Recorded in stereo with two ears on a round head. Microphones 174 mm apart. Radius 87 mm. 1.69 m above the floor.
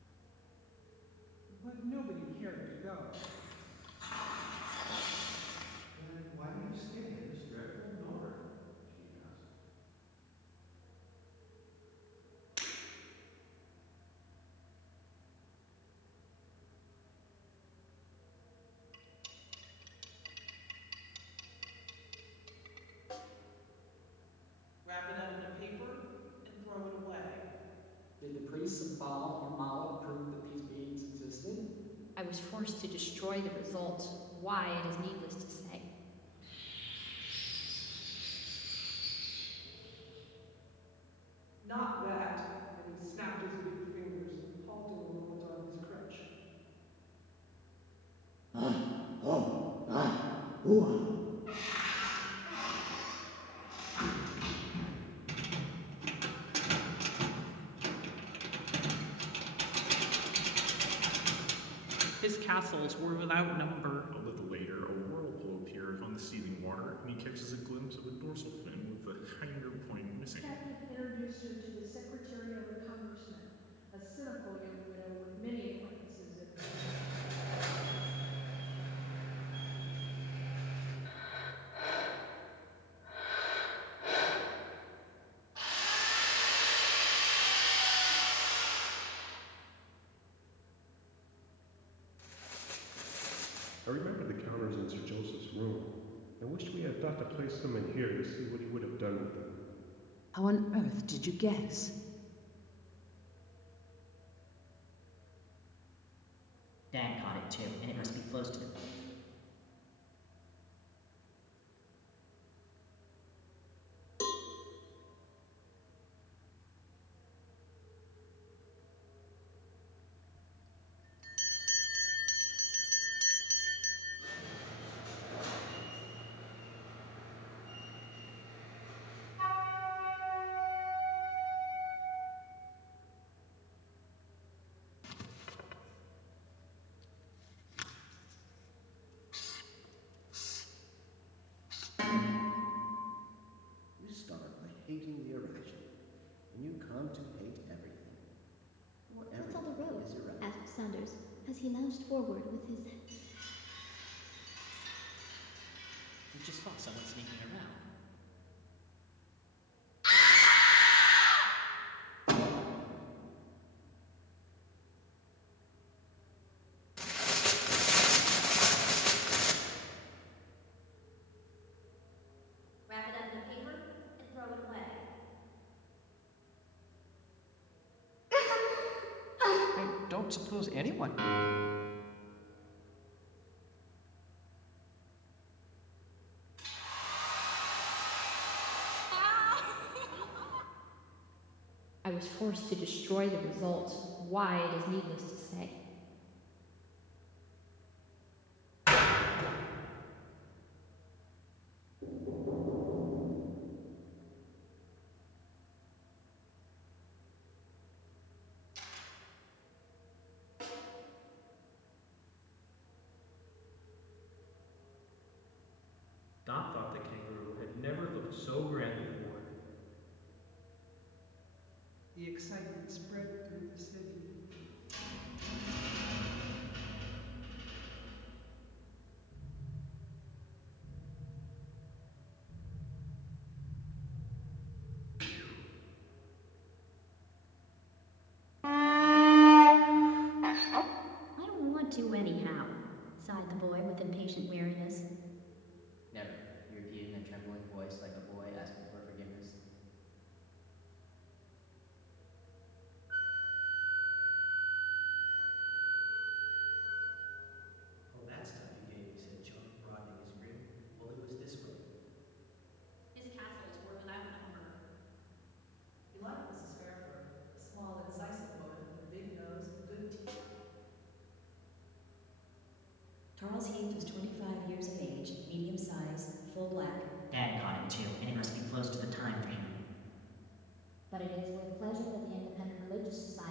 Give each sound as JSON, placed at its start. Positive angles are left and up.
{"t": 1.5, "sound": "a woman speaking", "side_deg": 0, "distance_m": 1.6}
{"t": 3.1, "sound": "a hiss", "side_deg": 20, "distance_m": 0.8}
{"t": 6.0, "sound": "a man speaking", "side_deg": -40, "distance_m": 3.0}
{"t": 12.6, "sound": "breaking glass", "side_deg": -25, "distance_m": 3.0}
{"t": 18.9, "sound": "cutlery clinking", "side_deg": -25, "distance_m": 0.9}
{"t": 23.1, "sound": "a snare drum", "side_deg": 25, "distance_m": 1.4}
{"t": 24.9, "sound": "a woman speaking", "side_deg": -35, "distance_m": 3.5}
{"t": 28.2, "sound": "a woman speaking", "side_deg": 10, "distance_m": 3.0}
{"t": 32.2, "sound": "a woman speaking", "side_deg": 10, "distance_m": 1.4}
{"t": 36.3, "sound": "a bird", "side_deg": -10, "distance_m": 5.0}
{"t": 41.6, "sound": "a woman speaking", "side_deg": -45, "distance_m": 4.5}
{"t": 48.5, "sound": "a shout", "side_deg": -20, "distance_m": 0.7}
{"t": 51.5, "sound": "a cupboard door", "side_deg": 20, "distance_m": 3.5}
{"t": 55.3, "sound": "a rattle", "side_deg": -35, "distance_m": 0.6}
{"t": 62.2, "sound": "a woman speaking", "side_deg": -65, "distance_m": 0.8}
{"t": 64.1, "sound": "a man speaking", "side_deg": -85, "distance_m": 1.3}
{"t": 70.3, "sound": "a woman speaking", "side_deg": -10, "distance_m": 2.0}
{"t": 76.6, "sound": "a squeak", "side_deg": -65, "distance_m": 3.5}
{"t": 81.0, "sound": "breathing", "side_deg": 35, "distance_m": 1.0}
{"t": 85.5, "sound": "a drill", "side_deg": -20, "distance_m": 2.5}
{"t": 92.2, "sound": "tearing paper", "side_deg": 10, "distance_m": 0.9}
{"t": 93.9, "sound": "a man speaking", "side_deg": -50, "distance_m": 0.8}
{"t": 100.3, "sound": "a woman speaking", "side_deg": 15, "distance_m": 0.5}
{"t": 106.9, "sound": "a man speaking", "side_deg": 55, "distance_m": 1.1}
{"t": 108.8, "sound": "a snare drum", "side_deg": 0, "distance_m": 2.5}
{"t": 114.2, "sound": "a cowbell", "side_deg": 15, "distance_m": 0.8}
{"t": 120.3, "sound": "a bell", "side_deg": -45, "distance_m": 0.9}
{"t": 124.2, "sound": "a squeak", "side_deg": -25, "distance_m": 5.5}
{"t": 129.4, "sound": "a flute", "side_deg": -80, "distance_m": 2.5}
{"t": 135.0, "sound": "writing", "side_deg": 60, "distance_m": 0.6}
{"t": 142.0, "sound": "a guitar", "side_deg": -15, "distance_m": 4.0}
{"t": 144.0, "sound": "a man speaking", "side_deg": -55, "distance_m": 0.8}
{"t": 149.4, "sound": "a woman speaking", "side_deg": 35, "distance_m": 0.6}
{"t": 153.1, "sound": "a chime", "side_deg": -40, "distance_m": 5.0}
{"t": 156.3, "sound": "a man speaking", "side_deg": -30, "distance_m": 0.9}
{"t": 160.0, "sound": "a scream", "side_deg": 20, "distance_m": 0.6}
{"t": 162.3, "sound": "a door slam", "side_deg": -70, "distance_m": 1.3}
{"t": 167.0, "sound": "tearing paper", "side_deg": 5, "distance_m": 0.9}
{"t": 172.9, "sound": "a woman speaking", "side_deg": -10, "distance_m": 4.0}
{"t": 178.3, "sound": "a gasp", "side_deg": 10, "distance_m": 1.4}
{"t": 179.8, "sound": "a man speaking", "side_deg": 0, "distance_m": 0.8}
{"t": 181.2, "sound": "a piano", "side_deg": -80, "distance_m": 1.8}
{"t": 186.6, "sound": "a hair dryer", "side_deg": -75, "distance_m": 5.0}
{"t": 189.1, "sound": "laughter", "side_deg": -25, "distance_m": 0.6}
{"t": 192.0, "sound": "a woman speaking", "side_deg": -5, "distance_m": 0.7}
{"t": 198.9, "sound": "a door slam", "side_deg": 15, "distance_m": 5.0}
{"t": 202.0, "sound": "knocking", "side_deg": -50, "distance_m": 4.0}
{"t": 208.8, "sound": "a camera shutter", "side_deg": -45, "distance_m": 2.0}
{"t": 210.6, "sound": "a snare drum", "side_deg": -40, "distance_m": 3.0}
{"t": 216.5, "sound": "a man speaking", "side_deg": 55, "distance_m": 1.0}
{"t": 222.2, "sound": "a woman speaking", "side_deg": -50, "distance_m": 1.8}
{"t": 224.3, "sound": "a rattle", "side_deg": -65, "distance_m": 2.5}
{"t": 229.3, "sound": "an explosion", "side_deg": -45, "distance_m": 4.5}
{"t": 235.2, "sound": "whispering", "side_deg": -75, "distance_m": 1.5}
{"t": 238.6, "sound": "a shout", "side_deg": -10, "distance_m": 0.8}
{"t": 241.4, "sound": "a woman speaking", "side_deg": -65, "distance_m": 0.9}
{"t": 246.1, "sound": "a man speaking", "side_deg": 20, "distance_m": 2.0}
{"t": 253.1, "sound": "a flute", "side_deg": -85, "distance_m": 1.0}
{"t": 258.1, "sound": "a man speaking", "side_deg": -75, "distance_m": 3.5}
{"t": 263.1, "sound": "a woman speaking", "side_deg": -80, "distance_m": 4.0}
{"t": 266.1, "sound": "a woman speaking", "side_deg": -40, "distance_m": 5.0}
{"t": 270.3, "sound": "a snare drum", "side_deg": -30, "distance_m": 1.3}
{"t": 273.4, "sound": "a woman speaking", "side_deg": -30, "distance_m": 2.5}
{"t": 277.3, "sound": "a man speaking", "side_deg": -85, "distance_m": 2.5}
{"t": 281.1, "sound": "a woman speaking", "side_deg": -5, "distance_m": 1.3}